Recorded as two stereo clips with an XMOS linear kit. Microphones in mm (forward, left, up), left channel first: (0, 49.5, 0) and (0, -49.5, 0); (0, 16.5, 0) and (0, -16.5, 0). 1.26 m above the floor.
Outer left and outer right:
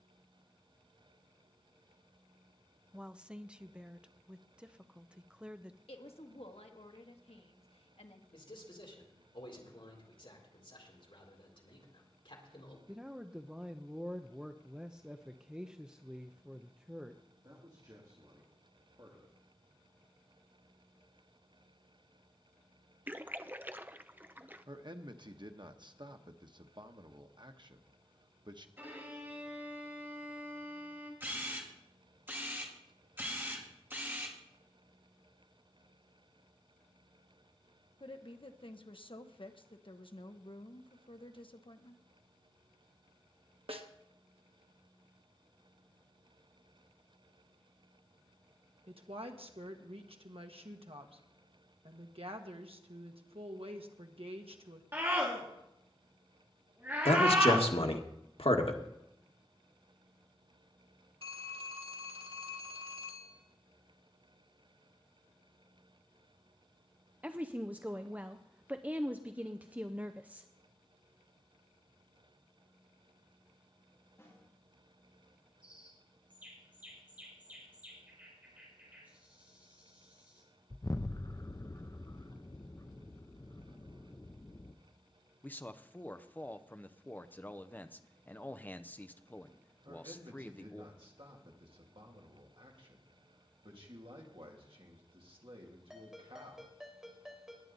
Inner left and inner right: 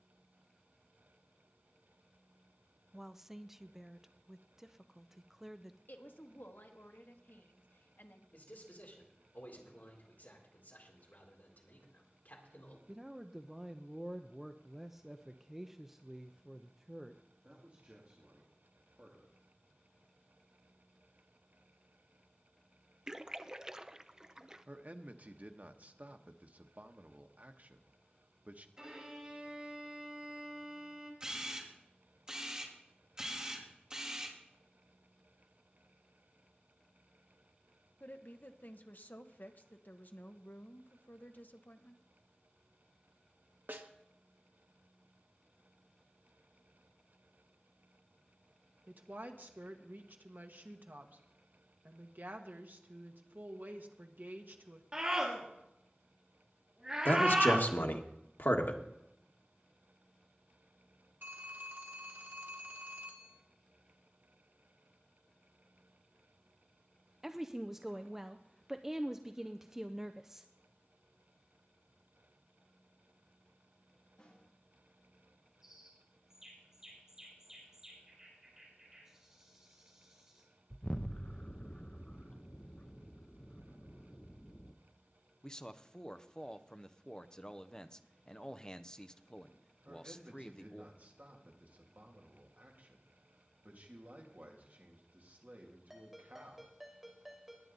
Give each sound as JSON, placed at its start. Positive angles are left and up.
{"t": 2.9, "sound": "a woman speaking", "side_deg": -10, "distance_m": 0.6}
{"t": 5.9, "sound": "a woman speaking", "side_deg": 85, "distance_m": 1.5}
{"t": 8.3, "sound": "a man speaking", "side_deg": 65, "distance_m": 4.0}
{"t": 12.9, "sound": "a man speaking", "side_deg": -10, "distance_m": 0.6}
{"t": 17.4, "sound": "a man speaking", "side_deg": -40, "distance_m": 2.0}
{"t": 23.1, "sound": "a splash", "side_deg": -20, "distance_m": 0.5}
{"t": 24.7, "sound": "a man speaking", "side_deg": -50, "distance_m": 1.0}
{"t": 28.8, "sound": "a violin", "side_deg": -25, "distance_m": 7.0}
{"t": 31.2, "sound": "a camera shutter", "side_deg": -20, "distance_m": 2.0}
{"t": 38.0, "sound": "a woman speaking", "side_deg": 60, "distance_m": 1.0}
{"t": 43.7, "sound": "a snare drum", "side_deg": -70, "distance_m": 1.1}
{"t": 48.9, "sound": "a woman speaking", "side_deg": -70, "distance_m": 1.4}
{"t": 54.9, "sound": "a scream", "side_deg": -25, "distance_m": 3.0}
{"t": 57.0, "sound": "a man speaking", "side_deg": 75, "distance_m": 1.5}
{"t": 61.2, "sound": "a phone ringing", "side_deg": -70, "distance_m": 1.8}
{"t": 67.2, "sound": "a woman speaking", "side_deg": -15, "distance_m": 0.6}
{"t": 74.2, "sound": "a snare drum", "side_deg": 25, "distance_m": 8.5}
{"t": 75.6, "sound": "a bird", "side_deg": -15, "distance_m": 6.5}
{"t": 80.7, "sound": "an explosion", "side_deg": 35, "distance_m": 0.6}
{"t": 85.4, "sound": "a man speaking", "side_deg": 20, "distance_m": 0.7}
{"t": 89.8, "sound": "a man speaking", "side_deg": -60, "distance_m": 2.5}
{"t": 95.9, "sound": "a ringtone", "side_deg": -5, "distance_m": 3.0}